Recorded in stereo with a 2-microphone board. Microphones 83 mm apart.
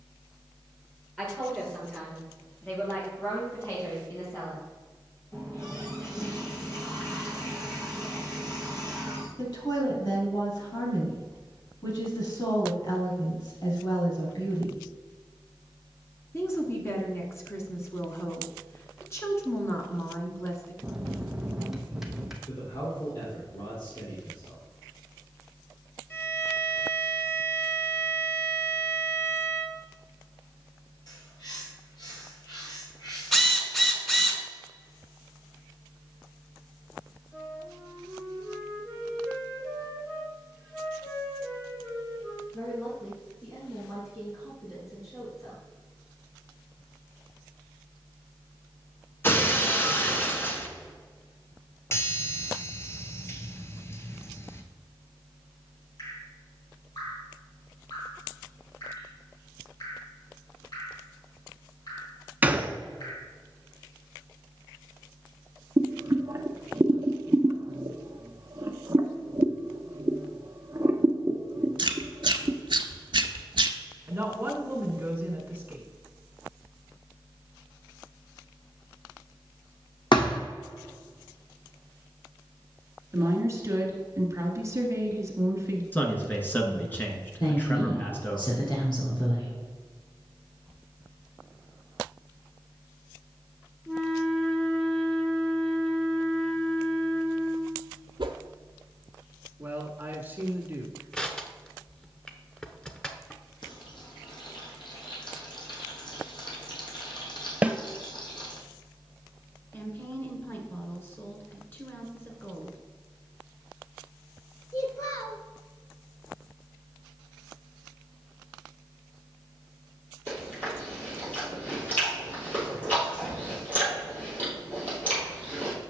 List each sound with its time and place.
1.2 s a woman speaking: 5° left (ahead or behind), 2.5 m; by 4.6 s 35° left (ahead or behind), 4 m
5.3 s a running tap: 30° left (ahead or behind), 2.0 m
9.4 s a woman speaking: 60° left (ahead or behind), 3.5 m
16.3 s a woman speaking: 35° left (ahead or behind), 1.2 m
20.8 s a bell: 5° right (ahead or behind), 0.9 m
22.5 s a man speaking: 65° left (ahead or behind), 3 m
26.1 s a violin: 25° left (ahead or behind), 0.7 m
31.1 s a bird: 50° left (ahead or behind), 2.5 m
33.3 s a drill: 5° left (ahead or behind), 1.3 m
37.3 s a flute: 30° left (ahead or behind), 3 m
42.5 s a woman speaking: 40° left (ahead or behind), 2.5 m
49.2 s breaking glass: 25° left (ahead or behind), 0.8 m
51.9 s a chime: 30° left (ahead or behind), 0.7 m
56.0 s dripping: 55° left (ahead or behind), 2.5 m
62.4 s a gunshot: 20° right (ahead or behind), 0.7 m
65.8 s boiling: 35° right (ahead or behind), 0.6 m
71.8 s chewing: 65° right (ahead or behind), 0.6 m
74.1 s a woman speaking: 20° right (ahead or behind), 1.8 m
80.1 s a thud: 70° left (ahead or behind), 1.1 m
83.1 s a woman speaking: 35° right (ahead or behind), 1.5 m
85.9 s a man speaking: 25° left (ahead or behind), 1.4 m
87.4 s a woman speaking: 60° left (ahead or behind), 2.5 m
93.9 s a flute: 10° left (ahead or behind), 0.6 m
98.2 s a whoosh: 70° right (ahead or behind), 0.7 m
99.6 s a man speaking: 20° right (ahead or behind), 1.3 m
101.1 s crushing: 10° left (ahead or behind), 0.7 m
103.6 s frying: 65° left (ahead or behind), 1.9 m
107.6 s a snare drum: 15° right (ahead or behind), 0.6 m
109.7 s a woman speaking: 25° left (ahead or behind), 1.3 m
114.7 s a child speaking: 40° left (ahead or behind), 1.1 m
120.3 s chewing: 15° left (ahead or behind), 3 m